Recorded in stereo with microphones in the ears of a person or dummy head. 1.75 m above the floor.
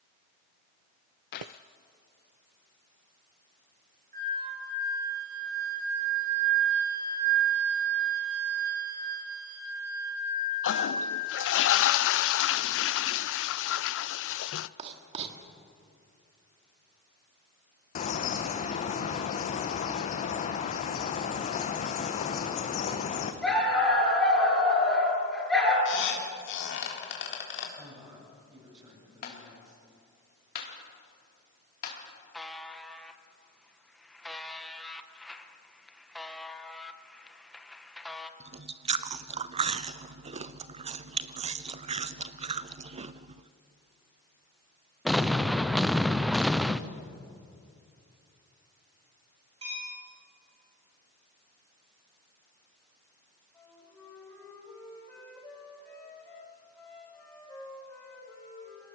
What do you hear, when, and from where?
1.3 s keys jangling: 50° left (ahead or behind), 1.0 m
4.1 s a flute: 45° right (ahead or behind), 7 m
10.6 s a toilet flushing: 80° left, 0.6 m
14.8 s writing: 30° right (ahead or behind), 1.6 m
17.9 s a bird: 40° left (ahead or behind), 1.6 m
23.4 s a dog barking: 10° left (ahead or behind), 7.5 m
25.9 s a squeak: 75° left (ahead or behind), 4 m
27.8 s a woman speaking: 10° right (ahead or behind), 8 m
29.2 s a clap: 65° left (ahead or behind), 4 m
32.3 s a buzzer: 10° left (ahead or behind), 1.2 m
38.4 s chewing: 40° right (ahead or behind), 0.6 m
45.0 s an explosion: 5° right (ahead or behind), 0.7 m
49.6 s a bell: 35° right (ahead or behind), 9 m
53.5 s a flute: centre (ahead or behind), 7 m